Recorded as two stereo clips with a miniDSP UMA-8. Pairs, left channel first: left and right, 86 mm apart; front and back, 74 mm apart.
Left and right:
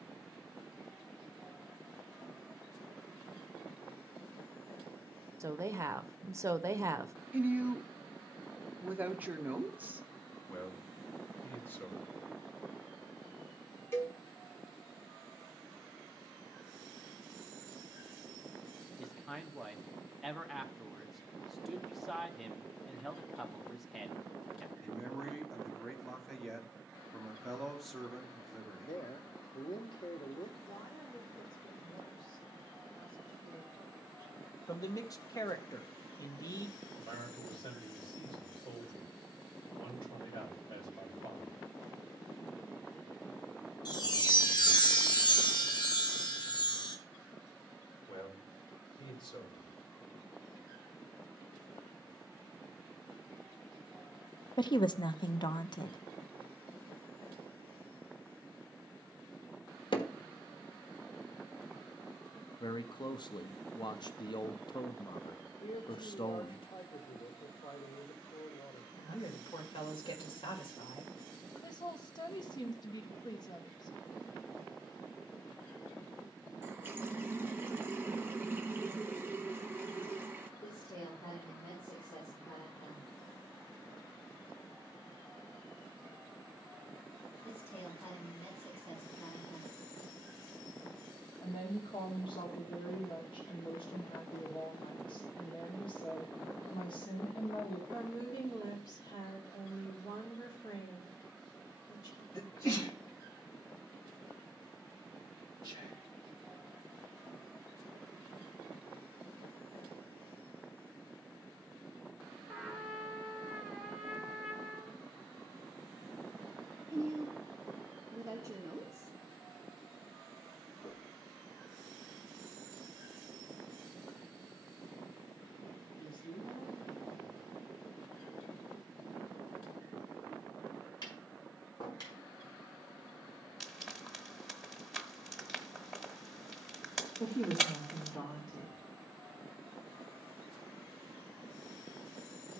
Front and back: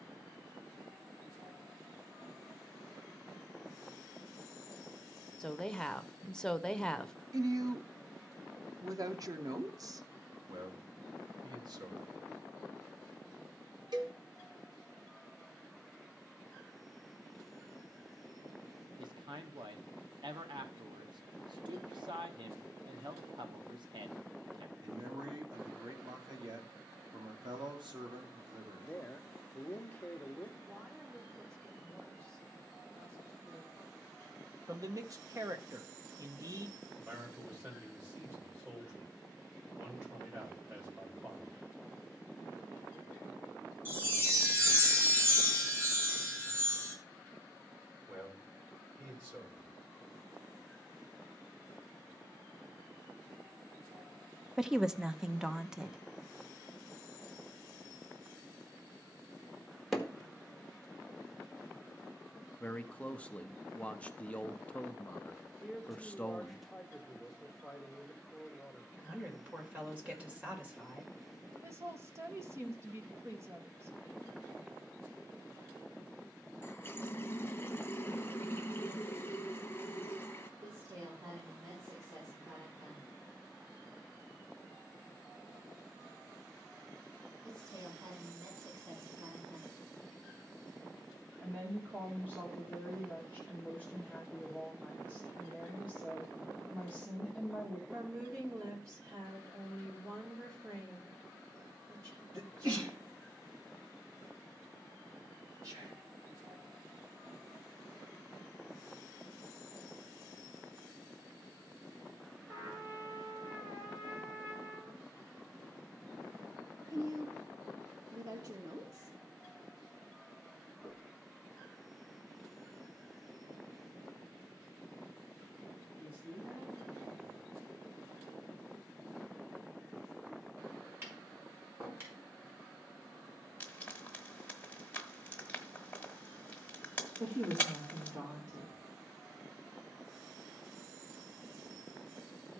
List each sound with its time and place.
5.4 s a woman speaking: 75° right, 0.6 m
7.3 s a woman speaking: 155° right, 0.7 m
10.5 s a man speaking: 155° left, 1.4 m
13.9 s a cowbell: 155° left, 1.3 m
19.0 s a man speaking: straight behind, 1.1 m
24.8 s a man speaking: straight behind, 1.8 m
28.8 s a man speaking: 65° left, 1.0 m
30.6 s a woman speaking: 130° left, 5.5 m
34.7 s a man speaking: 135° left, 0.9 m
37.0 s a man speaking: 120° left, 6.5 m
43.9 s a chime: 125° left, 1.6 m
48.1 s a man speaking: 120° left, 4 m
54.6 s a woman speaking: 100° left, 0.6 m
59.9 s hammering: 90° left, 1.4 m
62.6 s a man speaking: 70° left, 0.6 m
65.6 s a man speaking: 90° left, 1.3 m
69.0 s a woman speaking: 110° left, 2.5 m
71.6 s a woman speaking: 130° left, 1.5 m
76.6 s a running tap: 40° right, 0.9 m
80.6 s a woman speaking: 135° left, 6 m
87.4 s a woman speaking: 145° left, 6.5 m
91.4 s a woman speaking: 110° left, 1.9 m
97.9 s a woman speaking: 135° left, 4.5 m
102.3 s a sneeze: 145° left, 4 m
105.6 s whispering: 130° left, 5.5 m
112.5 s a trumpet: straight behind, 2.5 m
116.9 s a woman speaking: 145° right, 2.5 m
120.8 s knocking: 115° left, 8.5 m
126.0 s a man speaking: 120° left, 8.5 m
131.0 s tapping: 125° left, 5 m
133.6 s frying: 5° right, 1.5 m
137.2 s a woman speaking: 145° left, 4 m